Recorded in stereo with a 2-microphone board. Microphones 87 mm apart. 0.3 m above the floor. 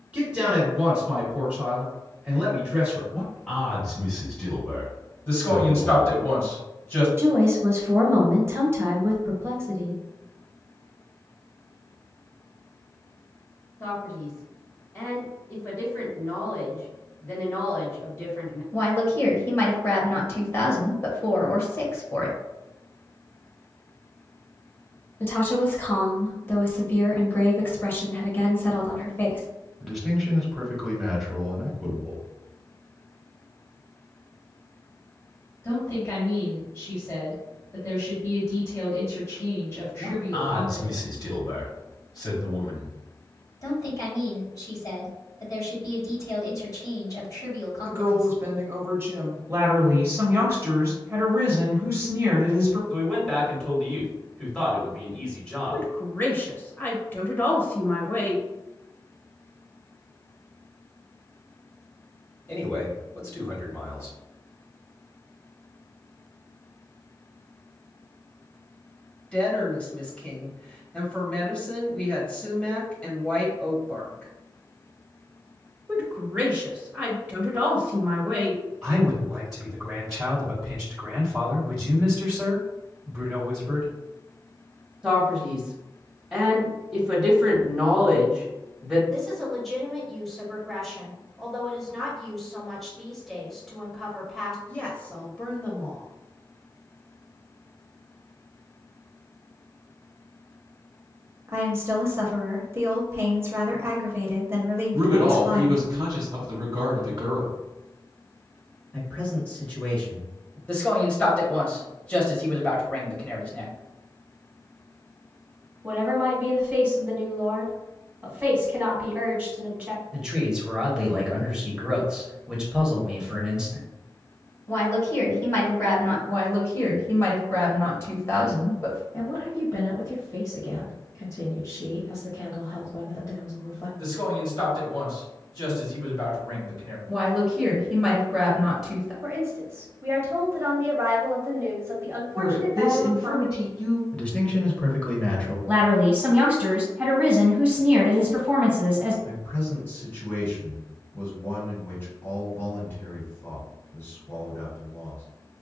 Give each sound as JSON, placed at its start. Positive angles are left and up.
{"t": 0.1, "sound": "a man speaking", "side_deg": -15, "distance_m": 1.5}
{"t": 3.1, "sound": "a man speaking", "side_deg": 10, "distance_m": 1.8}
{"t": 5.3, "sound": "a man speaking", "side_deg": 25, "distance_m": 1.9}
{"t": 7.2, "sound": "a woman speaking", "side_deg": -30, "distance_m": 1.1}
{"t": 13.8, "sound": "a man speaking", "side_deg": 30, "distance_m": 1.6}
{"t": 18.7, "sound": "a woman speaking", "side_deg": 30, "distance_m": 1.0}
{"t": 25.2, "sound": "a woman speaking", "side_deg": 25, "distance_m": 1.0}
{"t": 29.8, "sound": "a man speaking", "side_deg": 0, "distance_m": 1.2}
{"t": 35.6, "sound": "a woman speaking", "side_deg": 30, "distance_m": 1.7}
{"t": 40.0, "sound": "a man speaking", "side_deg": 50, "distance_m": 1.3}
{"t": 43.6, "sound": "a woman speaking", "side_deg": 45, "distance_m": 1.8}
{"t": 47.9, "sound": "a woman speaking", "side_deg": -25, "distance_m": 1.0}
{"t": 49.5, "sound": "a woman speaking", "side_deg": -30, "distance_m": 1.1}
{"t": 52.9, "sound": "a man speaking", "side_deg": 10, "distance_m": 1.5}
{"t": 55.7, "sound": "a woman speaking", "side_deg": 25, "distance_m": 0.9}
{"t": 62.5, "sound": "a man speaking", "side_deg": 30, "distance_m": 1.6}
{"t": 69.3, "sound": "a woman speaking", "side_deg": 15, "distance_m": 1.7}
{"t": 75.9, "sound": "a woman speaking", "side_deg": -15, "distance_m": 0.9}
{"t": 78.8, "sound": "a man speaking", "side_deg": -5, "distance_m": 1.4}
{"t": 85.0, "sound": "a man speaking", "side_deg": -5, "distance_m": 1.7}
{"t": 89.1, "sound": "a woman speaking", "side_deg": 0, "distance_m": 1.3}
{"t": 94.7, "sound": "a woman speaking", "side_deg": 15, "distance_m": 1.1}
{"t": 101.5, "sound": "a woman speaking", "side_deg": -30, "distance_m": 1.0}
{"t": 104.9, "sound": "a man speaking", "side_deg": -40, "distance_m": 1.3}
{"t": 108.9, "sound": "a man speaking", "side_deg": 15, "distance_m": 1.4}
{"t": 110.7, "sound": "a man speaking", "side_deg": 15, "distance_m": 1.1}
{"t": 115.8, "sound": "a woman speaking", "side_deg": -20, "distance_m": 1.6}
{"t": 120.1, "sound": "a man speaking", "side_deg": -10, "distance_m": 1.1}
{"t": 124.7, "sound": "a woman speaking", "side_deg": 30, "distance_m": 1.8}
{"t": 126.3, "sound": "a woman speaking", "side_deg": 30, "distance_m": 1.0}
{"t": 129.1, "sound": "a woman speaking", "side_deg": 35, "distance_m": 1.1}
{"t": 134.0, "sound": "a man speaking", "side_deg": 55, "distance_m": 1.9}
{"t": 137.1, "sound": "a woman speaking", "side_deg": -5, "distance_m": 1.1}
{"t": 139.2, "sound": "a woman speaking", "side_deg": -30, "distance_m": 1.1}
{"t": 142.4, "sound": "a woman speaking", "side_deg": 55, "distance_m": 1.9}
{"t": 144.1, "sound": "a man speaking", "side_deg": 15, "distance_m": 0.9}
{"t": 145.7, "sound": "a woman speaking", "side_deg": -20, "distance_m": 1.6}
{"t": 149.2, "sound": "a man speaking", "side_deg": 25, "distance_m": 1.9}